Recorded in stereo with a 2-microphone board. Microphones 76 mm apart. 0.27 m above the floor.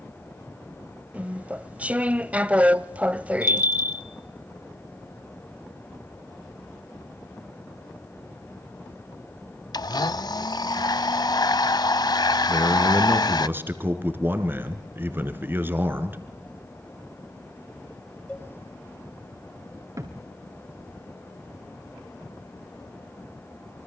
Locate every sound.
1.1 s chewing: 20° right (ahead or behind), 0.7 m
3.4 s a bell: 65° left (ahead or behind), 2.0 m
9.7 s a blender: 60° left (ahead or behind), 0.6 m
12.5 s a man speaking: 30° right (ahead or behind), 3 m
18.3 s a cowbell: 15° left (ahead or behind), 5 m
20.0 s a thud: 50° right (ahead or behind), 4 m